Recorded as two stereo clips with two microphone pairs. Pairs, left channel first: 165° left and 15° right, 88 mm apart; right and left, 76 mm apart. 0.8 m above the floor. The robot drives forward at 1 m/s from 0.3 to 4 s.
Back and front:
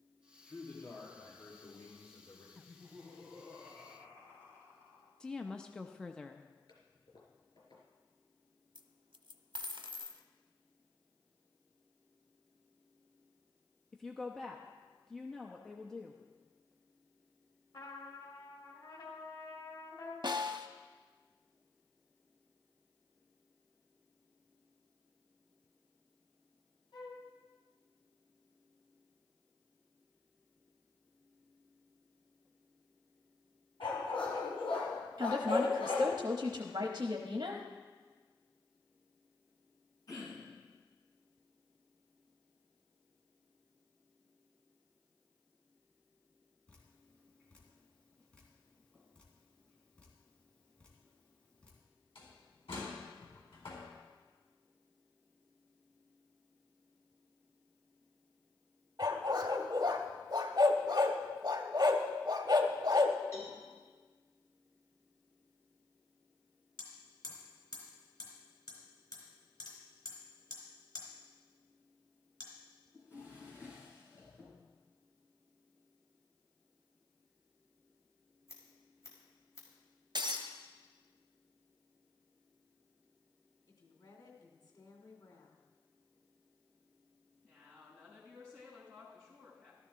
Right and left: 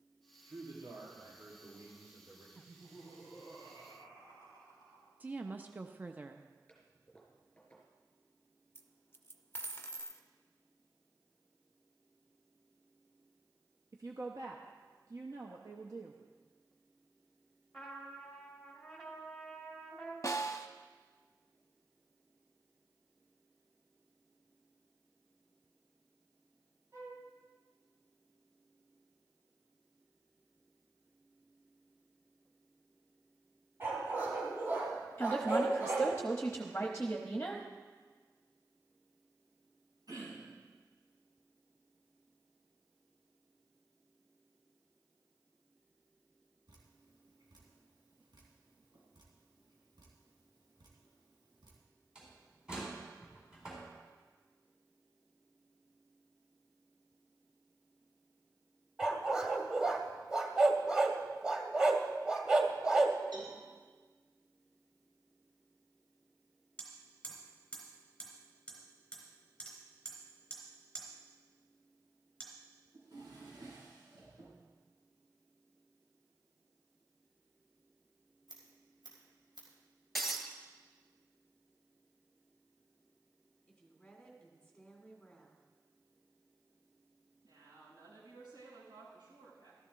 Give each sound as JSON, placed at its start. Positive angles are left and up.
{"t": 0.5, "sound": "a man speaking", "azimuth_deg": 90, "distance_m": 1.8}
{"t": 2.5, "sound": "laughter", "azimuth_deg": 75, "distance_m": 4.0}
{"t": 5.2, "sound": "a woman speaking", "azimuth_deg": 90, "distance_m": 0.6}
{"t": 6.7, "sound": "a toilet flushing", "azimuth_deg": -170, "distance_m": 4.0}
{"t": 8.8, "sound": "a dropped coin", "azimuth_deg": -35, "distance_m": 0.8}
{"t": 13.9, "sound": "a woman speaking", "azimuth_deg": 75, "distance_m": 0.8}
{"t": 17.7, "sound": "a trumpet", "azimuth_deg": -175, "distance_m": 2.0}
{"t": 20.2, "sound": "a snare drum", "azimuth_deg": -45, "distance_m": 0.7}
{"t": 26.9, "sound": "a flute", "azimuth_deg": 135, "distance_m": 1.7}
{"t": 33.8, "sound": "a dog barking", "azimuth_deg": 150, "distance_m": 3.0}
{"t": 35.2, "sound": "a woman speaking", "azimuth_deg": -20, "distance_m": 1.0}
{"t": 40.1, "sound": "throat clearing", "azimuth_deg": 120, "distance_m": 6.0}
{"t": 46.7, "sound": "dripping", "azimuth_deg": 85, "distance_m": 2.5}
{"t": 52.1, "sound": "a door slam", "azimuth_deg": 165, "distance_m": 4.5}
{"t": 59.0, "sound": "a dog barking", "azimuth_deg": 10, "distance_m": 1.1}
{"t": 63.3, "sound": "a cowbell", "azimuth_deg": 105, "distance_m": 3.0}
{"t": 66.8, "sound": "hammering", "azimuth_deg": -170, "distance_m": 3.5}
{"t": 72.9, "sound": "a drawer", "azimuth_deg": 105, "distance_m": 6.5}
{"t": 78.5, "sound": "scissors", "azimuth_deg": 105, "distance_m": 3.0}
{"t": 80.2, "sound": "breaking glass", "azimuth_deg": -5, "distance_m": 1.4}
{"t": 83.7, "sound": "a woman speaking", "azimuth_deg": -170, "distance_m": 3.0}
{"t": 87.4, "sound": "a woman speaking", "azimuth_deg": 85, "distance_m": 6.5}